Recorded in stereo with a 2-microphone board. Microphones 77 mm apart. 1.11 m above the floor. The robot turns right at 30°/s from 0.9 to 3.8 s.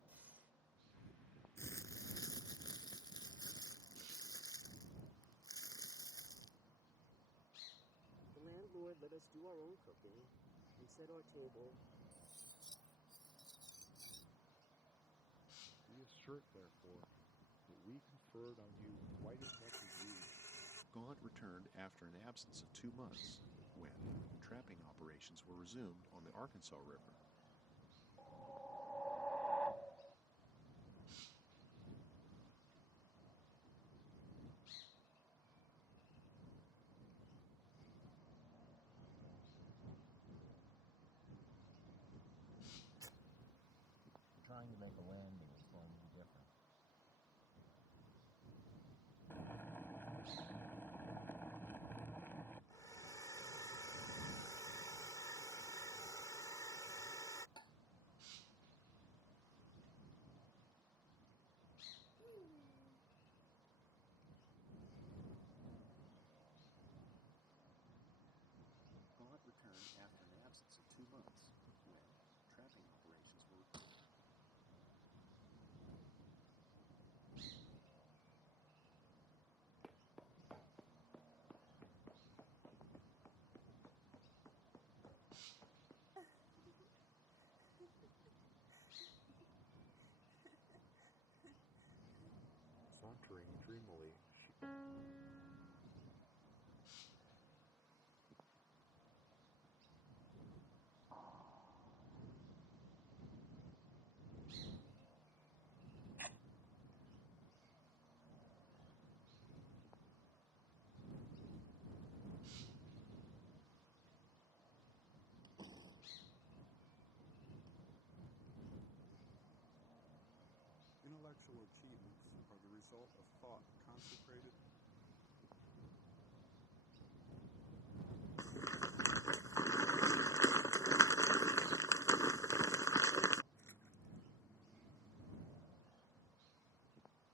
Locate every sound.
0.1 s breathing: 20° right (ahead or behind)
1.6 s crumpling: 40° left; by 6.6 s 110° left
8.3 s a woman speaking: 45° right (ahead or behind)
12.1 s cutlery clinking: 70° left (ahead or behind)
15.9 s a man speaking: 15° left (ahead or behind)
19.4 s a blender: 45° left (ahead or behind)
20.9 s a man speaking: 10° left (ahead or behind)
28.2 s a whoosh: 20° left (ahead or behind)
43.0 s tearing paper: 50° right (ahead or behind)
44.4 s a man speaking: 85° right
49.3 s boiling: 25° left (ahead or behind)
52.7 s a hair dryer: 50° left (ahead or behind)
57.6 s tapping: 65° left (ahead or behind)
62.2 s a child speaking: 60° left (ahead or behind)
69.2 s a man speaking: 65° right (ahead or behind)
73.7 s a gunshot: 85° right
79.8 s footsteps: centre (ahead or behind); by 86.0 s 45° left (ahead or behind)
86.2 s a giggle: 50° right (ahead or behind)
92.9 s a man speaking: 35° left (ahead or behind)
94.6 s a piano: 15° left (ahead or behind)
101.1 s an explosion: 25° right (ahead or behind)
106.2 s tearing paper: 20° right (ahead or behind)
115.4 s a door slam: 70° right (ahead or behind)
121.0 s a man speaking: 40° left (ahead or behind)
128.4 s a rattle: 45° left (ahead or behind)
133.5 s a splash: 35° left (ahead or behind)